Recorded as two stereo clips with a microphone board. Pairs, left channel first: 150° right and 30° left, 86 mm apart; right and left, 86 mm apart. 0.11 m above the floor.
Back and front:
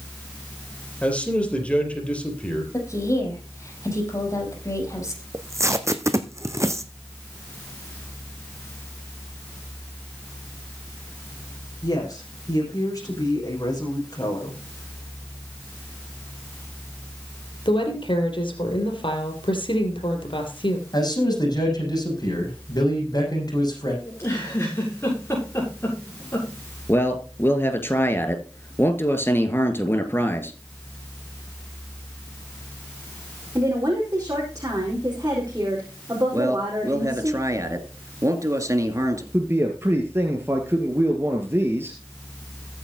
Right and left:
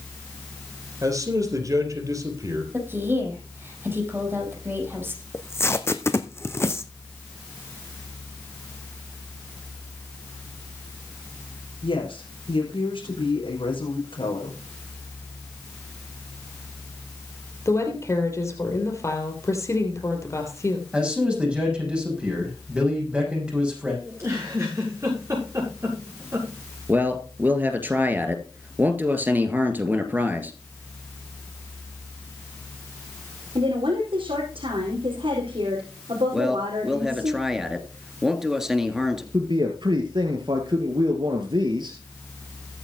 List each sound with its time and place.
1.0 s a man speaking: 135° left, 3 m
2.7 s a woman speaking: 155° left, 5 m
5.3 s tape being pulled: 25° right, 1.2 m
11.8 s a woman speaking: 100° right, 5 m
17.6 s a woman speaking: 145° right, 3.5 m
20.9 s a man speaking: 170° left, 6 m
24.1 s a giggle: 150° left, 7 m
26.9 s a man speaking: 155° left, 1.8 m
33.5 s a woman speaking: 90° left, 4.5 m
36.3 s a man speaking: 5° left, 1.9 m
39.3 s a man speaking: 90° left, 2.0 m